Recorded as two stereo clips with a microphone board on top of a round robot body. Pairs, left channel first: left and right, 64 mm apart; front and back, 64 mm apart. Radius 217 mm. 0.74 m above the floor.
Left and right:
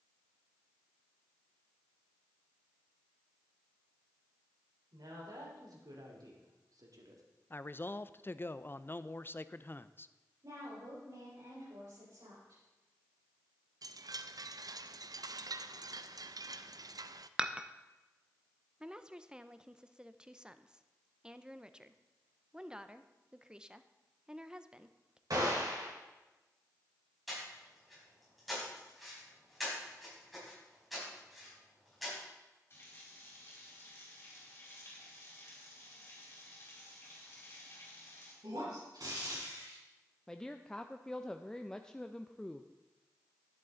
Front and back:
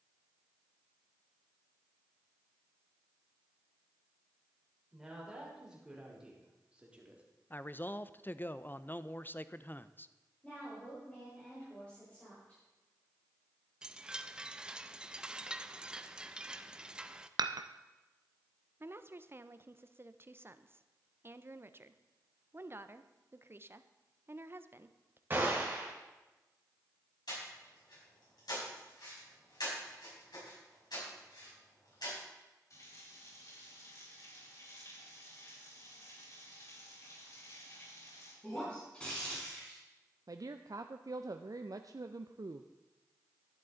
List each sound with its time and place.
4.9 s a woman speaking: 100° right, 4 m; by 7.2 s 110° right, 2 m
7.5 s a man speaking: 50° left, 0.6 m
10.4 s a woman speaking: 70° right, 4.5 m
13.8 s a chime: 105° right, 0.5 m
17.4 s dishes clattering: 165° right, 0.6 m
18.8 s a woman speaking: 160° right, 0.8 m
25.3 s a gunshot: 120° right, 2 m
27.3 s breathing: straight ahead, 5.5 m
32.7 s a running tap: 35° left, 5 m
38.4 s breaking glass: 75° right, 4 m
40.3 s a woman speaking: 170° left, 0.6 m